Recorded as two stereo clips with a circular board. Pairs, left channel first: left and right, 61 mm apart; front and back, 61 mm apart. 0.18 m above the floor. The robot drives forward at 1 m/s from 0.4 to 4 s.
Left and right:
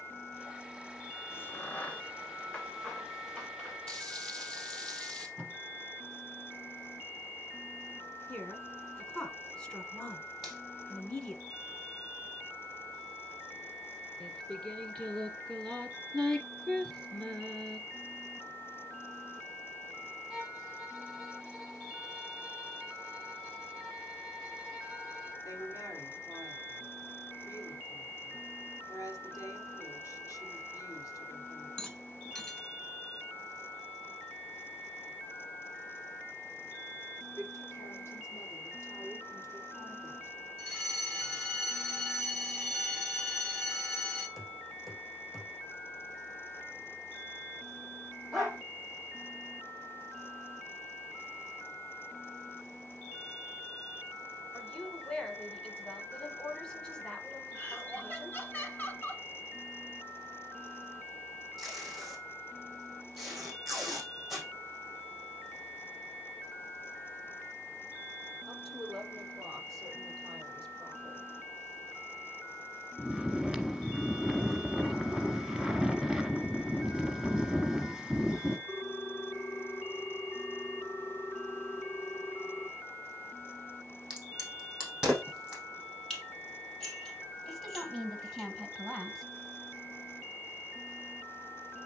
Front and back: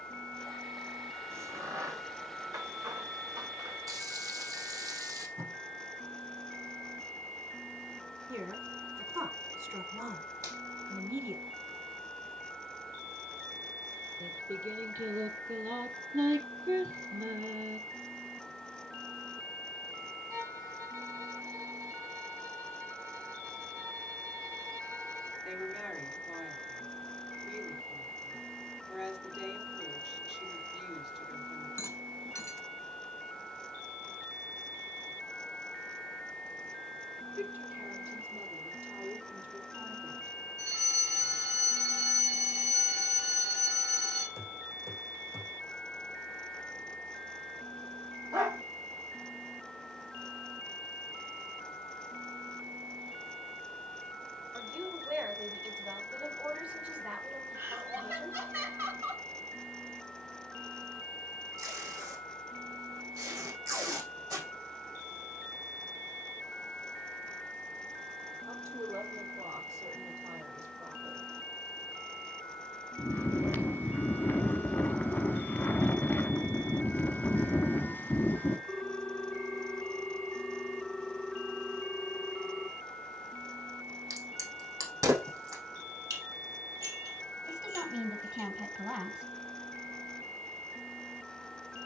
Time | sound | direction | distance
1.3 | a crack | 140° left | 0.6 m
3.9 | frying | 165° left | 1.6 m
5.4 | tape being pulled | 160° right | 5.5 m
8.3 | a woman speaking | 160° left | 1.9 m
10.4 | a finger snap | straight behind | 4.5 m
14.2 | singing | 170° left | 1.1 m
20.3 | a violin | 170° right | 6.5 m
25.4 | a woman speaking | 100° left | 2.5 m
31.8 | a rattle | 5° left | 1.1 m
37.4 | a woman speaking | 125° left | 2.5 m
40.6 | a fire alarm | 165° right | 5 m
44.4 | knocking | 175° right | 6 m
48.3 | a dog barking | 175° right | 4 m
54.5 | a woman speaking | 150° left | 1.1 m
57.5 | laughter | 140° left | 1.7 m
61.6 | tape being pulled | 175° right | 3.5 m
68.5 | a woman speaking | straight behind | 4.5 m
73.0 | snoring | 10° right | 1.1 m
78.7 | a ringtone | 55° left | 0.7 m
84.1 | a crack | 170° right | 4.5 m
86.1 | dishes clattering | 175° left | 3.5 m
87.5 | a woman speaking | straight behind | 1.5 m